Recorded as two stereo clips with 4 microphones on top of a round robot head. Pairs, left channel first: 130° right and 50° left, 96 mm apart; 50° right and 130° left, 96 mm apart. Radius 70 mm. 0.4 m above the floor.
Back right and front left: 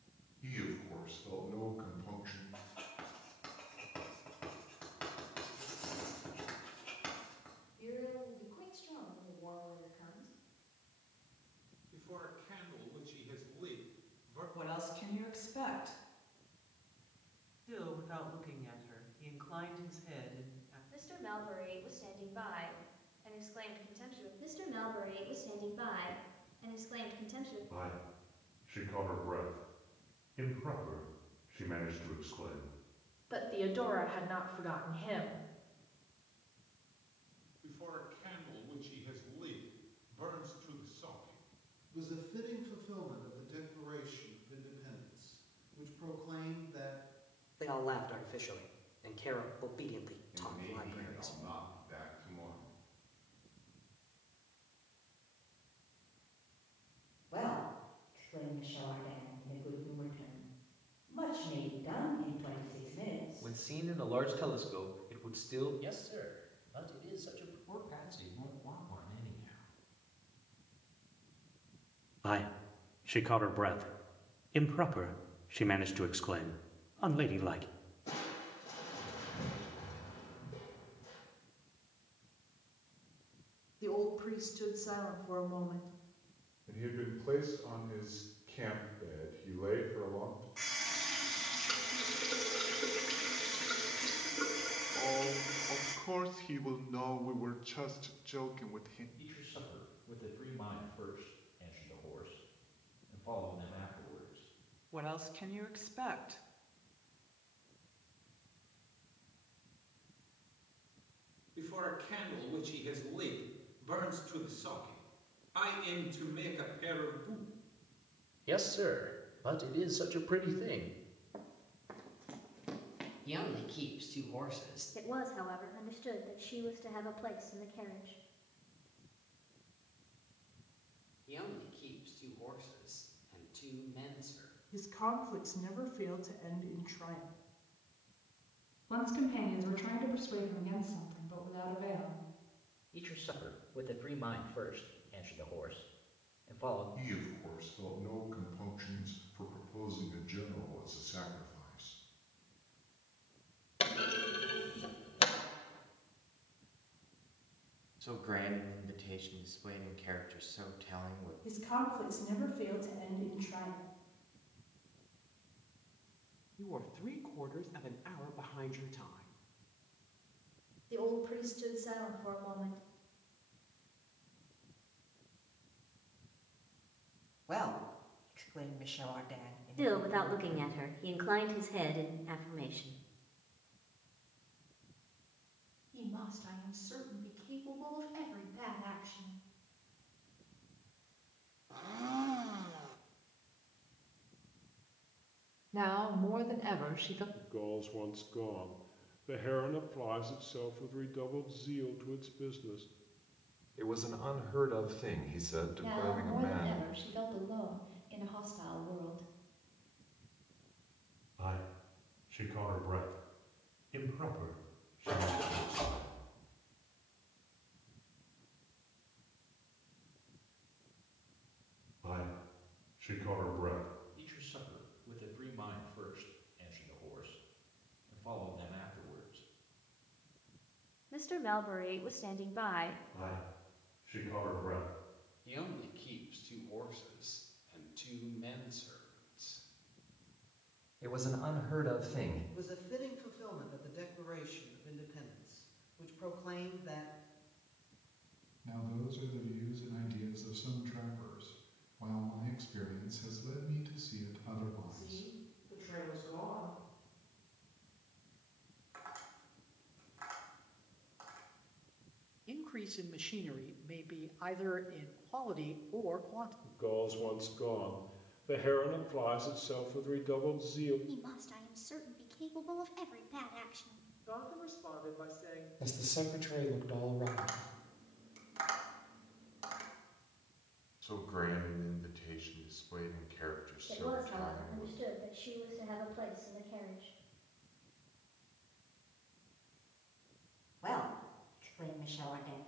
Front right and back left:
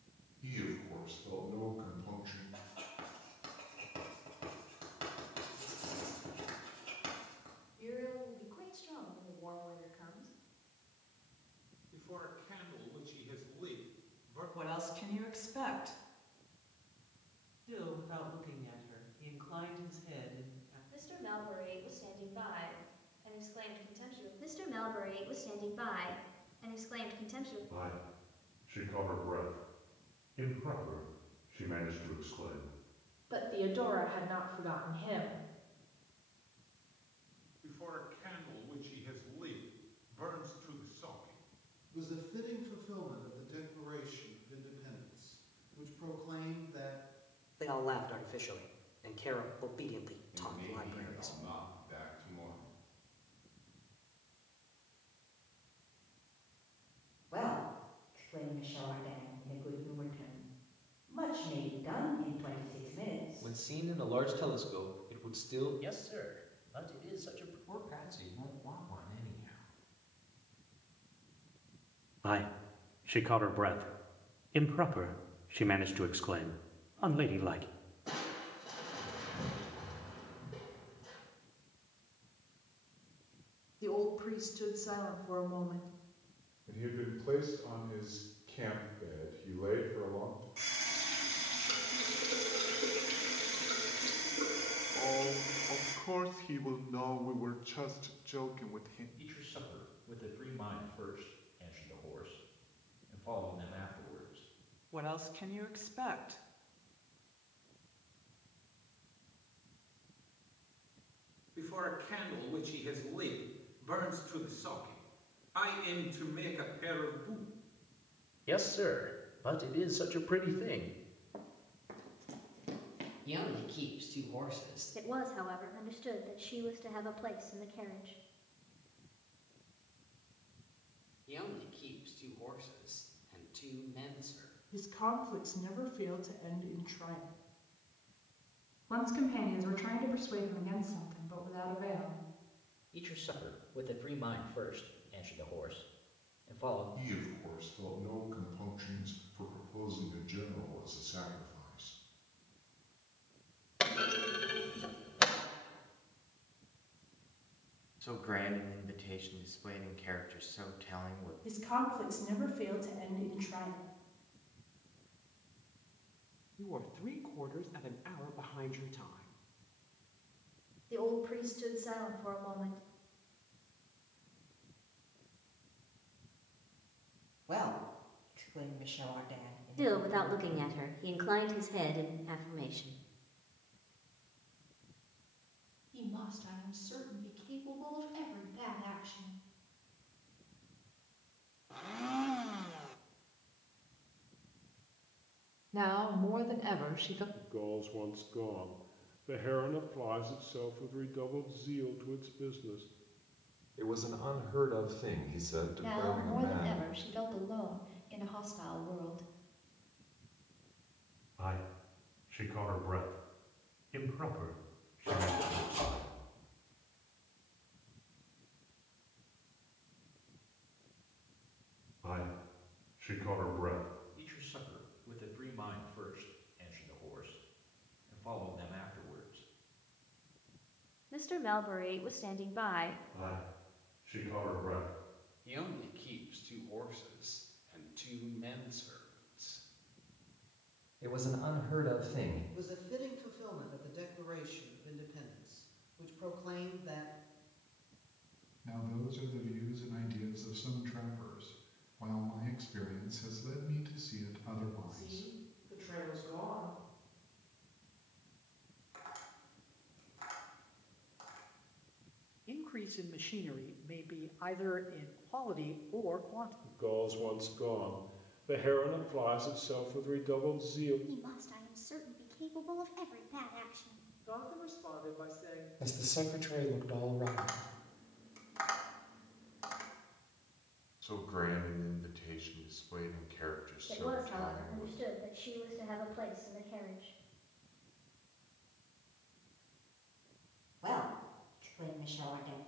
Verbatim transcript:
He, of course, felt no compunction. Muriel will be quite strong when the warm weather comes. Before a candle which he has lit. What else can you expect? Still, without looking at her, he inclined his head and... Mister Melbury was standing by and exclaimed contemptuously. Mister Melbury was standing by and exclaimed contemptuously. I... She caught her breath. Improper, she managed to exclaim. But Theodora had not forgotten him. Before a candle which he has lit burns through the socket. It was a fitting fulfillment of the Declaration of Independence, which proclaimed that... They all laughed artificially, and Kara obediently taught libraries. I'll not be back tomorrow. Well, exclaimed Michelle Ardan in a good-humored tone. Much may be done in twenty-six minutes. When seen in a large telescope, it would still... Yes, sir. But it is such a... Poor Patsy won't want one anyhow. Aye. She caught her breath. Improper, she managed to exclaim. Unladylike. The old priest stood silent for a moment. When he had been placed on his camp bed, he lay for a long time. Oh, of course he will know we were just joking with him. Eat your supper with a free mind first, answered the horse, and follow them afterwards. What else can you expect? Before a candle which he has lit burns through the socket, I aim to make a pair of boots. Yes, sir, but it is such a pretty thing. He only keeps two horses. It was, however, understood that she was to have a place in the carriage. He only keeps two horses and two men, sir. His conflicts never failed to end in triumph. Blunt's companions were trying to persuade him against something, but without avail. Eat your supper with a free mind first, answered the horse, and followed. He, of course, felt no compunctions for proposing a general as a sacrifice. So grand an invitation displayed in characters so telling what... His conflicts never failed to end in triumph. You are three quarters of an hour behind your time. The old priest stood silent for a moment. Well, exclaimed Michelle Ardan. Still, without looking at her, he inclined his head in affirmation. He must, I am certain, be capable of every bad action. Now, more than ever, she felt... The Gauls once gone, the heron applies itself with redoubled zeal to its business. It was an unheard of thing, he said, declaring a man... Now, more than ever, she felt alone in a hostile world. Aye, she caught her breath. Improper. Aye, she caught her breath. Eat your supper with a free mind first, answered the horse, and followed them afterwards. Mister Melbury was standing by. Aye, she caught her breath. He only keeps two horses and two men servants. It was an unheard of thing. It was a fitting fulfillment of the Declaration of Independence, which proclaimed that... Now those are the views and ideas of some trappers, while my experience has led me to see it otherwise. See, the trail is gone. Increase in machinery may be either in quality or quantity. The Gauls once gone, the heron applies itself with redoubled zeal. He must, I am certain, be capable of every bad action. Jonathan responded by saying, as the secretary looked all around. So grand an invitation displayed in characters so telling. It was, however, understood that she was to have a place in the carriage. Well, exclaimed Michelle Ardan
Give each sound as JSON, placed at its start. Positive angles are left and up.
{"t": 0.4, "sound": "a man speaking", "azimuth_deg": 160, "distance_m": 6.0}
{"t": 2.5, "sound": "writing", "azimuth_deg": 155, "distance_m": 4.0}
{"t": 7.8, "sound": "a woman speaking", "azimuth_deg": -130, "distance_m": 5.5}
{"t": 11.9, "sound": "a man speaking", "azimuth_deg": 85, "distance_m": 3.5}
{"t": 14.6, "sound": "a woman speaking", "azimuth_deg": -145, "distance_m": 3.5}
{"t": 17.7, "sound": "a woman speaking", "azimuth_deg": 135, "distance_m": 3.0}
{"t": 20.9, "sound": "a woman speaking", "azimuth_deg": 130, "distance_m": 3.0}
{"t": 24.4, "sound": "a woman speaking", "azimuth_deg": 40, "distance_m": 3.5}
{"t": 27.7, "sound": "a man speaking", "azimuth_deg": 130, "distance_m": 3.0}
{"t": 33.3, "sound": "a woman speaking", "azimuth_deg": 150, "distance_m": 1.9}
{"t": 37.6, "sound": "a man speaking", "azimuth_deg": 65, "distance_m": 4.5}
{"t": 41.9, "sound": "a man speaking", "azimuth_deg": 90, "distance_m": 5.5}
{"t": 47.6, "sound": "a man speaking", "azimuth_deg": -95, "distance_m": 1.4}
{"t": 50.3, "sound": "a man speaking", "azimuth_deg": 105, "distance_m": 3.5}
{"t": 57.3, "sound": "a woman speaking", "azimuth_deg": -125, "distance_m": 3.5}
{"t": 63.4, "sound": "a man speaking", "azimuth_deg": 115, "distance_m": 2.0}
{"t": 65.8, "sound": "a man speaking", "azimuth_deg": 45, "distance_m": 3.0}
{"t": 67.7, "sound": "a man speaking", "azimuth_deg": -110, "distance_m": 3.0}
{"t": 72.2, "sound": "a man speaking", "azimuth_deg": 160, "distance_m": 0.8}
{"t": 78.1, "sound": "crushing", "azimuth_deg": -145, "distance_m": 3.5}
{"t": 83.8, "sound": "a woman speaking", "azimuth_deg": -95, "distance_m": 2.0}
{"t": 86.7, "sound": "a man speaking", "azimuth_deg": 105, "distance_m": 2.0}
{"t": 90.6, "sound": "a running tap", "azimuth_deg": 145, "distance_m": 2.5}
{"t": 95.0, "sound": "a man speaking", "azimuth_deg": -60, "distance_m": 1.1}
{"t": 99.2, "sound": "a man speaking", "azimuth_deg": -150, "distance_m": 3.0}
{"t": 104.9, "sound": "a woman speaking", "azimuth_deg": 95, "distance_m": 1.0}
{"t": 111.6, "sound": "a man speaking", "azimuth_deg": 65, "distance_m": 3.5}
{"t": 118.5, "sound": "a man speaking", "azimuth_deg": 10, "distance_m": 1.4}
{"t": 121.3, "sound": "running footsteps", "azimuth_deg": 85, "distance_m": 1.6}
{"t": 123.2, "sound": "a man speaking", "azimuth_deg": 145, "distance_m": 4.0}
{"t": 125.0, "sound": "a woman speaking", "azimuth_deg": -160, "distance_m": 1.1}
{"t": 131.3, "sound": "a man speaking", "azimuth_deg": -120, "distance_m": 2.0}
{"t": 134.7, "sound": "a woman speaking", "azimuth_deg": -80, "distance_m": 1.8}
{"t": 138.9, "sound": "a woman speaking", "azimuth_deg": -110, "distance_m": 4.0}
{"t": 142.9, "sound": "a man speaking", "azimuth_deg": -85, "distance_m": 1.4}
{"t": 146.9, "sound": "a man speaking", "azimuth_deg": 175, "distance_m": 5.0}
{"t": 153.8, "sound": "a clunk", "azimuth_deg": -130, "distance_m": 0.9}
{"t": 158.0, "sound": "a man speaking", "azimuth_deg": 20, "distance_m": 1.9}
{"t": 161.4, "sound": "a woman speaking", "azimuth_deg": -135, "distance_m": 4.0}
{"t": 166.6, "sound": "a woman speaking", "azimuth_deg": -100, "distance_m": 1.0}
{"t": 170.9, "sound": "a woman speaking", "azimuth_deg": 50, "distance_m": 3.5}
{"t": 177.5, "sound": "a woman speaking", "azimuth_deg": 140, "distance_m": 2.0}
{"t": 179.8, "sound": "a woman speaking", "azimuth_deg": 105, "distance_m": 1.3}
{"t": 185.9, "sound": "a woman speaking", "azimuth_deg": 110, "distance_m": 5.0}
{"t": 191.7, "sound": "a blender", "azimuth_deg": 45, "distance_m": 0.6}
{"t": 195.7, "sound": "a woman speaking", "azimuth_deg": 95, "distance_m": 1.1}
{"t": 197.3, "sound": "a man speaking", "azimuth_deg": 155, "distance_m": 0.8}
{"t": 203.8, "sound": "a man speaking", "azimuth_deg": 125, "distance_m": 1.9}
{"t": 205.8, "sound": "a woman speaking", "azimuth_deg": 40, "distance_m": 3.0}
{"t": 211.4, "sound": "a man speaking", "azimuth_deg": 60, "distance_m": 4.0}
{"t": 215.1, "sound": "a zipper", "azimuth_deg": 155, "distance_m": 3.0}
{"t": 222.0, "sound": "a man speaking", "azimuth_deg": 65, "distance_m": 5.5}
{"t": 224.2, "sound": "a man speaking", "azimuth_deg": 65, "distance_m": 3.0}
{"t": 231.1, "sound": "a woman speaking", "azimuth_deg": -95, "distance_m": 0.8}
{"t": 233.1, "sound": "a man speaking", "azimuth_deg": -175, "distance_m": 6.0}
{"t": 235.4, "sound": "a man speaking", "azimuth_deg": -160, "distance_m": 2.0}
{"t": 241.0, "sound": "a man speaking", "azimuth_deg": 135, "distance_m": 3.0}
{"t": 242.5, "sound": "a man speaking", "azimuth_deg": 165, "distance_m": 3.5}
{"t": 248.6, "sound": "a man speaking", "azimuth_deg": 55, "distance_m": 6.5}
{"t": 254.9, "sound": "a woman speaking", "azimuth_deg": -145, "distance_m": 5.5}
{"t": 258.9, "sound": "tapping", "azimuth_deg": 110, "distance_m": 4.5}
{"t": 262.5, "sound": "a man speaking", "azimuth_deg": -20, "distance_m": 0.9}
{"t": 266.6, "sound": "a man speaking", "azimuth_deg": 180, "distance_m": 1.6}
{"t": 271.1, "sound": "a woman speaking", "azimuth_deg": 145, "distance_m": 1.4}
{"t": 274.3, "sound": "a woman speaking", "azimuth_deg": -105, "distance_m": 1.7}
{"t": 275.8, "sound": "a man speaking", "azimuth_deg": -105, "distance_m": 2.0}
{"t": 277.3, "sound": "tapping", "azimuth_deg": 65, "distance_m": 2.0}
{"t": 281.0, "sound": "a man speaking", "azimuth_deg": -90, "distance_m": 1.9}
{"t": 283.9, "sound": "a woman speaking", "azimuth_deg": 65, "distance_m": 3.0}
{"t": 290.8, "sound": "a woman speaking", "azimuth_deg": 165, "distance_m": 3.5}